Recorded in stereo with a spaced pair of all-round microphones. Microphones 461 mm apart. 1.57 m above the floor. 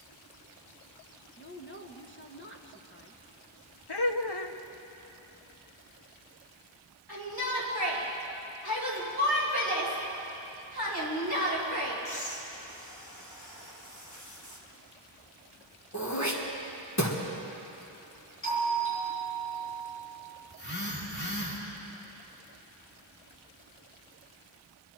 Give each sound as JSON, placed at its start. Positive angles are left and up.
{"t": 1.4, "sound": "a woman speaking", "side_deg": 25, "distance_m": 1.3}
{"t": 3.9, "sound": "laughter", "side_deg": 55, "distance_m": 0.9}
{"t": 7.1, "sound": "a shout", "side_deg": 50, "distance_m": 4.0}
{"t": 12.1, "sound": "breathing", "side_deg": 40, "distance_m": 1.8}
{"t": 15.9, "sound": "throat clearing", "side_deg": 35, "distance_m": 1.6}
{"t": 18.4, "sound": "a doorbell", "side_deg": 40, "distance_m": 5.5}
{"t": 20.5, "sound": "a phone buzzing", "side_deg": 40, "distance_m": 2.5}